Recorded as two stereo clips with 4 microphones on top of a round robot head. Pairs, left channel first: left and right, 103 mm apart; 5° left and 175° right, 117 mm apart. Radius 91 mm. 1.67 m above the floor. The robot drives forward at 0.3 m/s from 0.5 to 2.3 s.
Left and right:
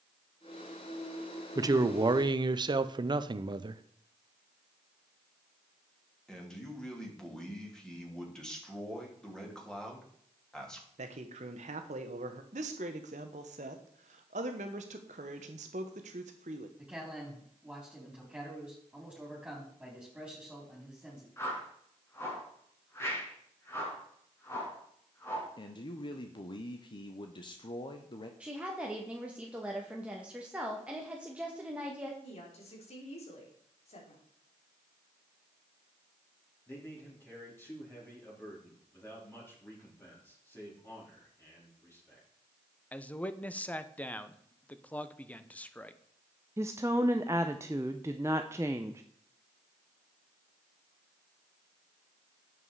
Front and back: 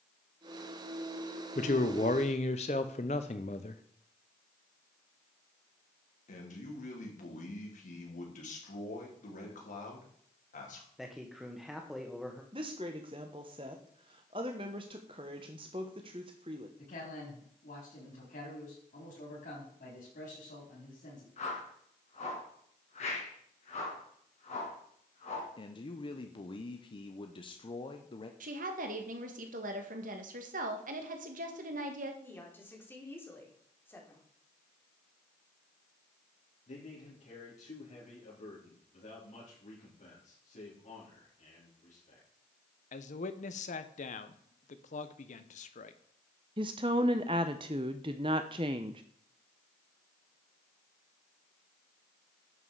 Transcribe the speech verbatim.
But you were worrying yourself for nothing, mother. And do you really believe he would destroy the Red Cloud? Asked. Becky crooned happily over her. This great example set. Other members took courage and spoke the truth freely. The Catlan watched him until Caderousse, almost overcome by this fresh assault on his senses. And do you really believe he would destroy the Red? She had that evening received a letter from Dennis herself, and it had suggested an idea. He ought to succeed easily, said one. They made him carry too heavy a burden without much recompense, save honor and respect. As the witness sat down, the clock began to strike. His tone and attitude did not change.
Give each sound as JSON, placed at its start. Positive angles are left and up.
{"t": 1.6, "sound": "a man speaking", "azimuth_deg": -35, "distance_m": 1.0}
{"t": 6.3, "sound": "a man speaking", "azimuth_deg": 5, "distance_m": 3.5}
{"t": 11.0, "sound": "a man speaking", "azimuth_deg": -90, "distance_m": 1.4}
{"t": 12.5, "sound": "a woman speaking", "azimuth_deg": -115, "distance_m": 1.2}
{"t": 16.8, "sound": "a man speaking", "azimuth_deg": -10, "distance_m": 4.5}
{"t": 21.4, "sound": "a whoosh", "azimuth_deg": 25, "distance_m": 4.0}
{"t": 25.6, "sound": "a man speaking", "azimuth_deg": 50, "distance_m": 1.0}
{"t": 28.4, "sound": "a woman speaking", "azimuth_deg": -170, "distance_m": 1.9}
{"t": 32.2, "sound": "a woman speaking", "azimuth_deg": 75, "distance_m": 4.0}
{"t": 36.7, "sound": "a man speaking", "azimuth_deg": 20, "distance_m": 4.5}
{"t": 42.9, "sound": "a man speaking", "azimuth_deg": 15, "distance_m": 1.0}
{"t": 46.6, "sound": "a woman speaking", "azimuth_deg": -150, "distance_m": 0.7}